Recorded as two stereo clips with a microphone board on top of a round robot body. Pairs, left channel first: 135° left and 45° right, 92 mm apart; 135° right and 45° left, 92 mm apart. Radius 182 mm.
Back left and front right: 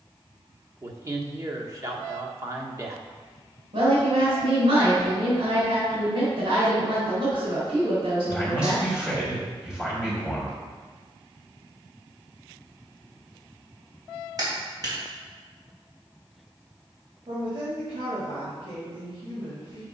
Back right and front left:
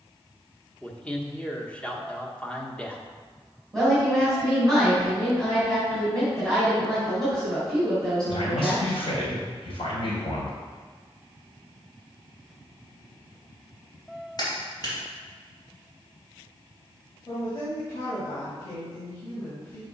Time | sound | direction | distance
0.8 | a man speaking | 65° right | 1.5 m
3.7 | a woman speaking | 50° right | 3.5 m
8.3 | a man speaking | 125° right | 3.5 m
14.4 | a clap | 90° right | 3 m
17.3 | a woman speaking | 80° right | 3 m